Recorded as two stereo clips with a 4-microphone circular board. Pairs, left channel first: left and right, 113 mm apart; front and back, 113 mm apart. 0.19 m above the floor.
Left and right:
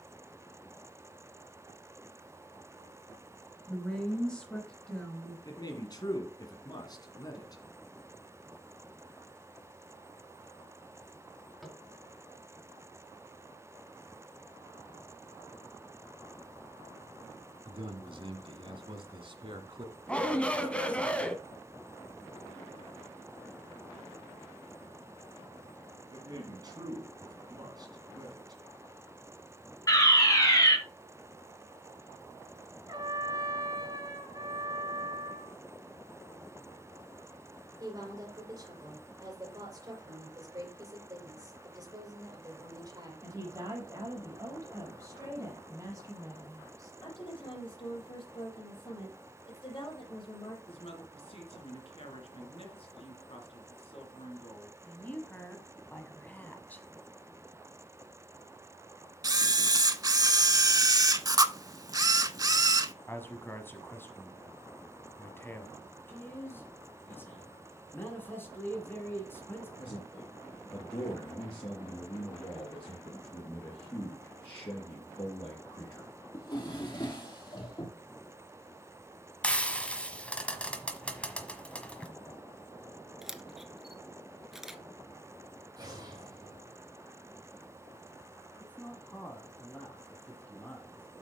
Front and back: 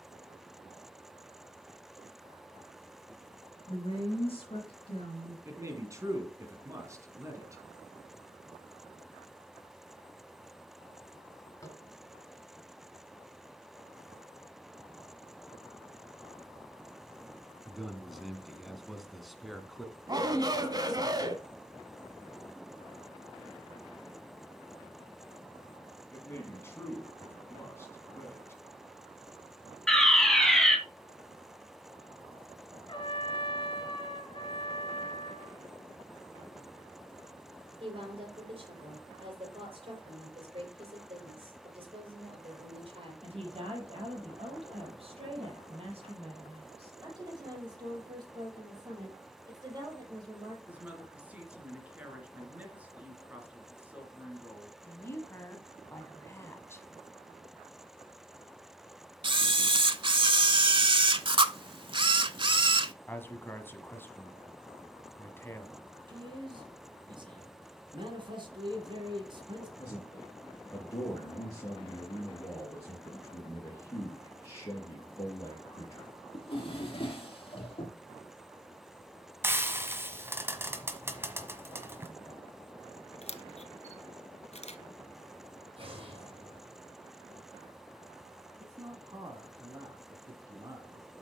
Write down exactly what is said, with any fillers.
The wind swept down. It may be true. If it must, let it. The gun was empty, as was the spare quick. Oh, no, this way! It may be true. If it must, let it. He wound up with the chugger as the thought struck him with this great piece of business of disposing of their only child. And he dived out of the old elm, straight up, mastered nothing else. Up to the time the storm first broke at the summit, its development was remarkable. His mother pursuits him in a carriage magnificently frosted with silver and gold. And you heard by her hat. As regards your question, my tail. Manifestly very expensive. A door inside the arena wall was open to admit a huge, shaggy, bow-like creature. It's not hard to laugh at fifty miles.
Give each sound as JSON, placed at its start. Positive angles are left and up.
{"t": 3.7, "sound": "a woman speaking", "azimuth_deg": 10, "distance_m": 2.5}
{"t": 5.5, "sound": "a man speaking", "azimuth_deg": 130, "distance_m": 1.6}
{"t": 11.6, "sound": "tapping", "azimuth_deg": 5, "distance_m": 1.8}
{"t": 17.6, "sound": "a man speaking", "azimuth_deg": -90, "distance_m": 1.5}
{"t": 20.1, "sound": "a shout", "azimuth_deg": 160, "distance_m": 1.2}
{"t": 26.1, "sound": "a man speaking", "azimuth_deg": -55, "distance_m": 2.0}
{"t": 29.9, "sound": "a fire alarm", "azimuth_deg": 80, "distance_m": 2.5}
{"t": 32.9, "sound": "a trumpet", "azimuth_deg": -40, "distance_m": 2.5}
{"t": 37.8, "sound": "a woman speaking", "azimuth_deg": -145, "distance_m": 5.5}
{"t": 43.2, "sound": "a woman speaking", "azimuth_deg": -150, "distance_m": 5.0}
{"t": 47.0, "sound": "a woman speaking", "azimuth_deg": 130, "distance_m": 4.5}
{"t": 50.7, "sound": "a woman speaking", "azimuth_deg": 105, "distance_m": 3.0}
{"t": 54.8, "sound": "a woman speaking", "azimuth_deg": 35, "distance_m": 1.5}
{"t": 59.2, "sound": "a camera shutter", "azimuth_deg": -145, "distance_m": 0.6}
{"t": 63.1, "sound": "a man speaking", "azimuth_deg": 45, "distance_m": 1.2}
{"t": 66.1, "sound": "a man speaking", "azimuth_deg": 155, "distance_m": 2.5}
{"t": 69.8, "sound": "a man speaking", "azimuth_deg": 45, "distance_m": 2.5}
{"t": 76.3, "sound": "a drawer", "azimuth_deg": 40, "distance_m": 2.5}
{"t": 79.4, "sound": "frying", "azimuth_deg": 150, "distance_m": 1.3}
{"t": 83.2, "sound": "a camera shutter", "azimuth_deg": -5, "distance_m": 0.9}
{"t": 85.8, "sound": "an explosion", "azimuth_deg": -145, "distance_m": 5.5}
{"t": 88.6, "sound": "a man speaking", "azimuth_deg": 155, "distance_m": 1.3}